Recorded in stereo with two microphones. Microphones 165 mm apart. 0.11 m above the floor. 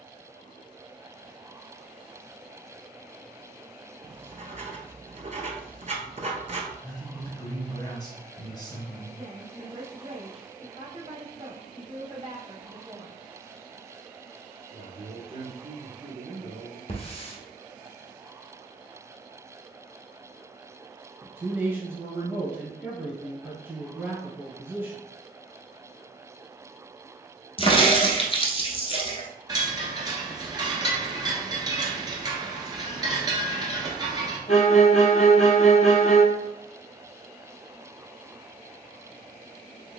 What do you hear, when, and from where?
4.0 s writing: 45° right (ahead or behind), 0.6 m
6.8 s a man speaking: 25° left (ahead or behind), 1.6 m
9.2 s a woman speaking: 35° right (ahead or behind), 1.4 m
14.7 s a man speaking: 35° right (ahead or behind), 2.0 m
16.9 s a hiss: 35° left (ahead or behind), 1.1 m
21.2 s a man speaking: 5° right (ahead or behind), 1.5 m
27.6 s a crack: 35° left (ahead or behind), 0.9 m
29.5 s a chime: 25° right (ahead or behind), 1.1 m
34.5 s a violin: 50° left (ahead or behind), 0.6 m